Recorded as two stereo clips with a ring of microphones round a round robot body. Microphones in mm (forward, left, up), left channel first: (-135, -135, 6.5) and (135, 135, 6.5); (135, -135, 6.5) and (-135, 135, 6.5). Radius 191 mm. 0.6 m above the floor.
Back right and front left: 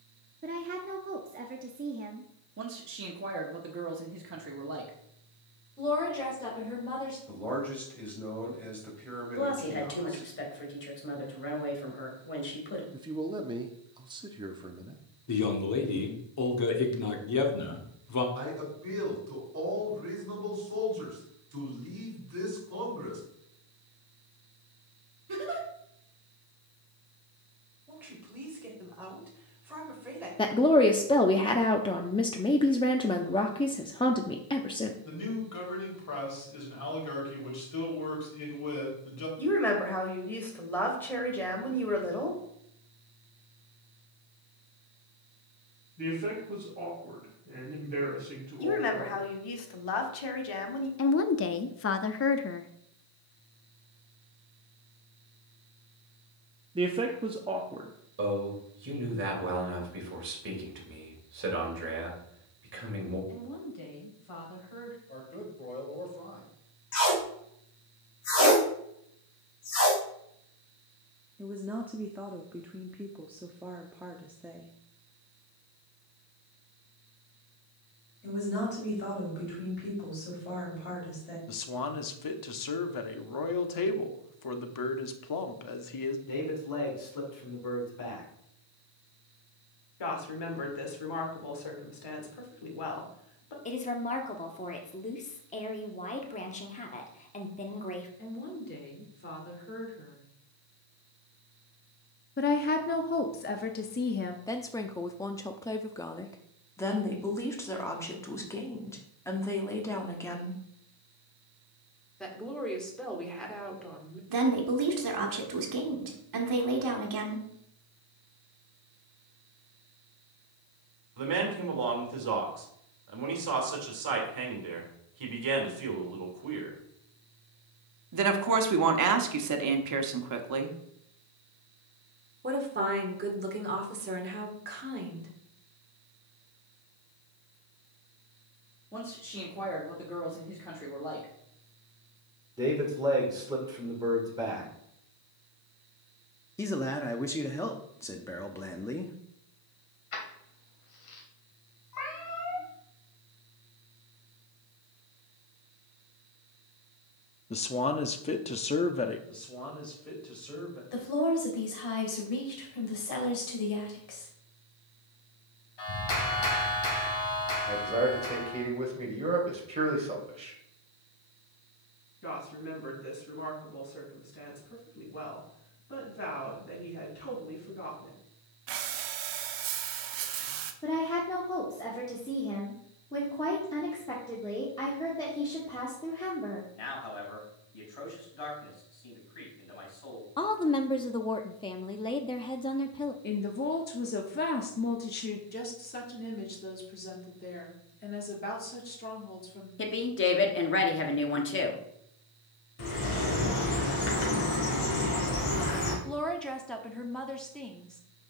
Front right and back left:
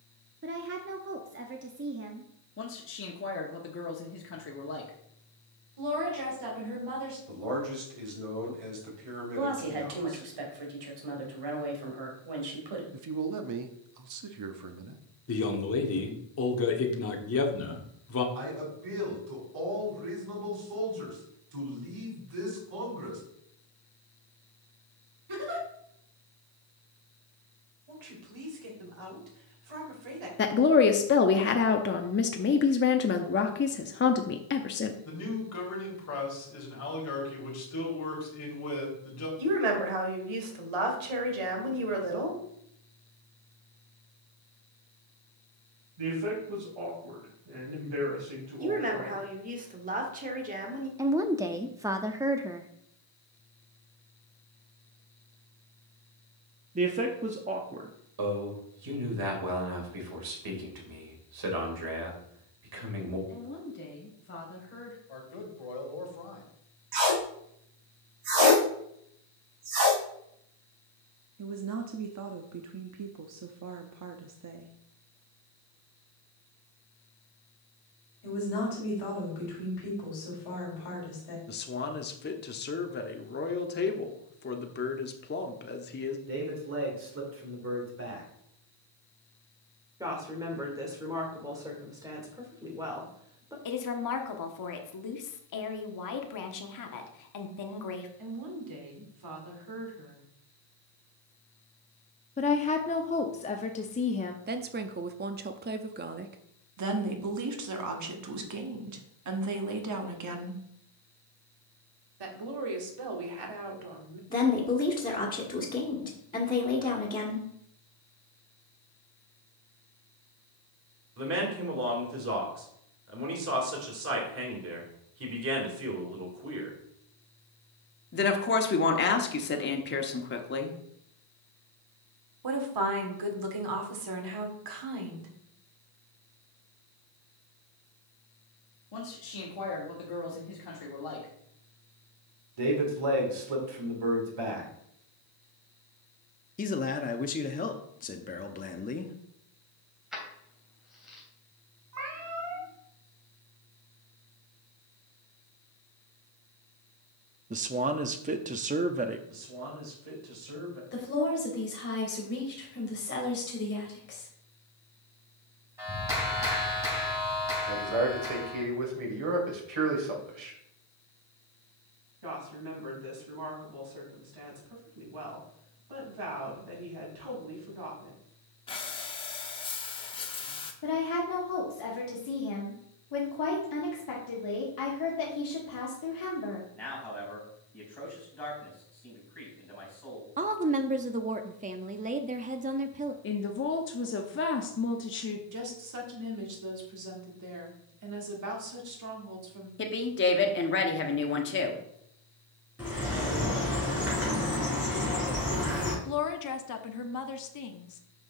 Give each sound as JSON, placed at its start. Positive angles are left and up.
{"t": 0.4, "sound": "a woman speaking", "azimuth_deg": 95, "distance_m": 0.8}
{"t": 2.6, "sound": "a man speaking", "azimuth_deg": 0, "distance_m": 1.1}
{"t": 5.8, "sound": "a woman speaking", "azimuth_deg": 145, "distance_m": 2.0}
{"t": 7.3, "sound": "a man speaking", "azimuth_deg": 140, "distance_m": 3.5}
{"t": 9.3, "sound": "a woman speaking", "azimuth_deg": 165, "distance_m": 2.5}
{"t": 12.9, "sound": "a man speaking", "azimuth_deg": 120, "distance_m": 0.7}
{"t": 15.3, "sound": "a man speaking", "azimuth_deg": -95, "distance_m": 1.4}
{"t": 18.4, "sound": "a man speaking", "azimuth_deg": 100, "distance_m": 5.0}
{"t": 25.3, "sound": "a giggle", "azimuth_deg": 105, "distance_m": 5.0}
{"t": 27.9, "sound": "a woman speaking", "azimuth_deg": 130, "distance_m": 3.0}
{"t": 30.4, "sound": "a woman speaking", "azimuth_deg": -70, "distance_m": 0.6}
{"t": 35.0, "sound": "a man speaking", "azimuth_deg": -95, "distance_m": 3.5}
{"t": 39.4, "sound": "a woman speaking", "azimuth_deg": 140, "distance_m": 2.0}
{"t": 46.0, "sound": "a man speaking", "azimuth_deg": 115, "distance_m": 4.0}
{"t": 48.6, "sound": "a woman speaking", "azimuth_deg": -155, "distance_m": 1.3}
{"t": 51.0, "sound": "a woman speaking", "azimuth_deg": -150, "distance_m": 0.6}
{"t": 56.8, "sound": "a man speaking", "azimuth_deg": 100, "distance_m": 0.7}
{"t": 58.2, "sound": "a man speaking", "azimuth_deg": 105, "distance_m": 2.5}
{"t": 63.3, "sound": "a woman speaking", "azimuth_deg": -105, "distance_m": 3.5}
{"t": 65.1, "sound": "a man speaking", "azimuth_deg": -65, "distance_m": 2.5}
{"t": 66.9, "sound": "tape being pulled", "azimuth_deg": 170, "distance_m": 3.0}
{"t": 71.4, "sound": "a woman speaking", "azimuth_deg": 130, "distance_m": 0.7}
{"t": 78.2, "sound": "a woman speaking", "azimuth_deg": -70, "distance_m": 3.5}
{"t": 81.5, "sound": "a man speaking", "azimuth_deg": -105, "distance_m": 1.0}
{"t": 86.3, "sound": "a man speaking", "azimuth_deg": -170, "distance_m": 2.5}
{"t": 90.0, "sound": "a woman speaking", "azimuth_deg": -145, "distance_m": 2.0}
{"t": 93.7, "sound": "a woman speaking", "azimuth_deg": -70, "distance_m": 1.2}
{"t": 98.2, "sound": "a woman speaking", "azimuth_deg": 165, "distance_m": 2.0}
{"t": 102.4, "sound": "a woman speaking", "azimuth_deg": -100, "distance_m": 0.6}
{"t": 104.5, "sound": "a woman speaking", "azimuth_deg": 155, "distance_m": 0.6}
{"t": 106.8, "sound": "a woman speaking", "azimuth_deg": 145, "distance_m": 1.3}
{"t": 112.2, "sound": "a woman speaking", "azimuth_deg": 135, "distance_m": 1.8}
{"t": 114.3, "sound": "a woman speaking", "azimuth_deg": 30, "distance_m": 1.5}
{"t": 121.2, "sound": "a man speaking", "azimuth_deg": 80, "distance_m": 2.5}
{"t": 128.1, "sound": "a woman speaking", "azimuth_deg": 15, "distance_m": 1.1}
{"t": 132.4, "sound": "a woman speaking", "azimuth_deg": 110, "distance_m": 1.8}
{"t": 138.9, "sound": "a man speaking", "azimuth_deg": -50, "distance_m": 1.9}
{"t": 142.6, "sound": "a man speaking", "azimuth_deg": 125, "distance_m": 2.0}
{"t": 146.6, "sound": "a man speaking", "azimuth_deg": -65, "distance_m": 0.7}
{"t": 150.1, "sound": "keys jangling", "azimuth_deg": -135, "distance_m": 2.5}
{"t": 151.9, "sound": "a cat meowing", "azimuth_deg": -175, "distance_m": 2.0}
{"t": 157.5, "sound": "a man speaking", "azimuth_deg": 175, "distance_m": 0.6}
{"t": 159.3, "sound": "a man speaking", "azimuth_deg": 140, "distance_m": 3.0}
{"t": 160.9, "sound": "a woman speaking", "azimuth_deg": -105, "distance_m": 2.5}
{"t": 165.8, "sound": "a clap", "azimuth_deg": -140, "distance_m": 3.5}
{"t": 167.7, "sound": "a man speaking", "azimuth_deg": 120, "distance_m": 2.5}
{"t": 172.2, "sound": "a woman speaking", "azimuth_deg": 160, "distance_m": 4.0}
{"t": 178.7, "sound": "breathing", "azimuth_deg": 30, "distance_m": 0.8}
{"t": 180.8, "sound": "a woman speaking", "azimuth_deg": -55, "distance_m": 1.7}
{"t": 186.8, "sound": "a man speaking", "azimuth_deg": -130, "distance_m": 5.0}
{"t": 190.4, "sound": "a woman speaking", "azimuth_deg": 170, "distance_m": 0.6}
{"t": 193.2, "sound": "a woman speaking", "azimuth_deg": -85, "distance_m": 0.7}
{"t": 195.5, "sound": "a woman speaking", "azimuth_deg": 165, "distance_m": 1.9}
{"t": 199.8, "sound": "a woman speaking", "azimuth_deg": -90, "distance_m": 1.1}
{"t": 202.8, "sound": "a bird", "azimuth_deg": -140, "distance_m": 4.0}
{"t": 206.1, "sound": "a woman speaking", "azimuth_deg": -50, "distance_m": 0.8}